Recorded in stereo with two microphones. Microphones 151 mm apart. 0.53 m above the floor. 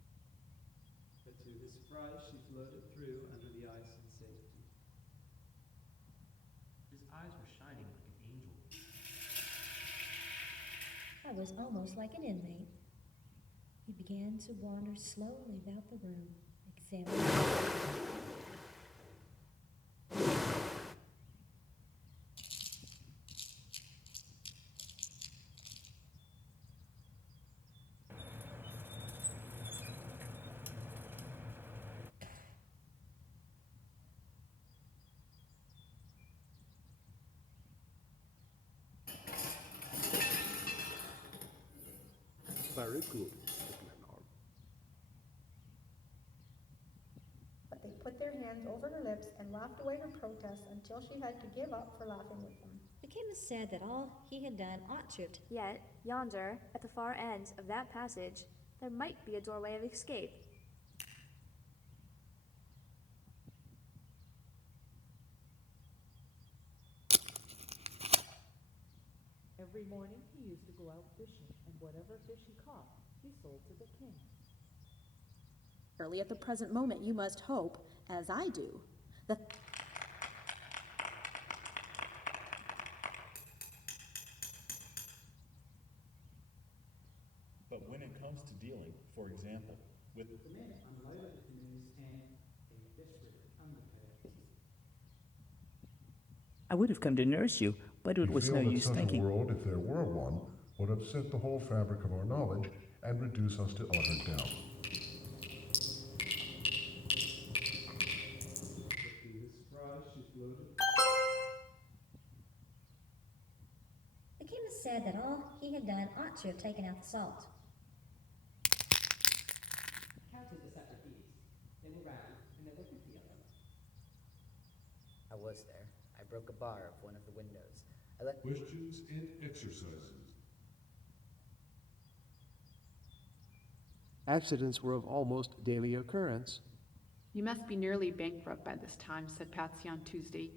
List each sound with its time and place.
1.2 s a man speaking: 60° left (ahead or behind), 8.5 m; by 4.7 s 80° left, 6.5 m
6.9 s a man speaking: 10° left (ahead or behind), 9 m
8.7 s frying: 10° left (ahead or behind), 7 m
11.2 s a woman speaking: 65° right (ahead or behind), 2.5 m
17.1 s a whoosh: centre (ahead or behind), 1.2 m
22.4 s chewing: 35° left (ahead or behind), 3.5 m
28.1 s a squeak: 15° right (ahead or behind), 0.6 m
32.2 s a gunshot: 70° right (ahead or behind), 2.5 m
39.1 s dishes clattering: 75° left (ahead or behind), 5 m
42.8 s a man speaking: 15° right (ahead or behind), 1.4 m
47.7 s a woman speaking: 25° left (ahead or behind), 3 m
53.0 s a woman speaking: 55° right (ahead or behind), 1.7 m
55.5 s a woman speaking: 15° left (ahead or behind), 1.2 m
61.0 s scissors: 45° left (ahead or behind), 5.5 m
67.1 s tape being pulled: 45° right (ahead or behind), 0.6 m
69.6 s a woman speaking: 15° left (ahead or behind), 2 m
76.0 s a woman speaking: 25° right (ahead or behind), 1.1 m
79.5 s a clap: 60° left (ahead or behind), 4.5 m
83.3 s hammering: 85° left, 8 m
87.7 s a man speaking: 65° right (ahead or behind), 3.5 m
90.3 s a man speaking: 55° left (ahead or behind), 6 m
94.2 s writing: 65° left (ahead or behind), 5 m
96.7 s a man speaking: 15° left (ahead or behind), 0.7 m
98.2 s a man speaking: 10° left (ahead or behind), 2.5 m
103.9 s dripping: 35° left (ahead or behind), 8.5 m
109.0 s a man speaking: 80° left, 7 m
110.8 s an alarm: 15° left (ahead or behind), 9 m
114.4 s a woman speaking: 65° right (ahead or behind), 2.5 m
118.7 s crushing: 5° left (ahead or behind), 0.7 m
120.2 s a man speaking: 55° left (ahead or behind), 4.5 m
125.3 s a man speaking: 15° left (ahead or behind), 2.5 m
128.4 s a man speaking: 50° left (ahead or behind), 7.5 m
134.3 s a man speaking: 35° right (ahead or behind), 0.7 m
137.3 s a woman speaking: 10° left (ahead or behind), 2.0 m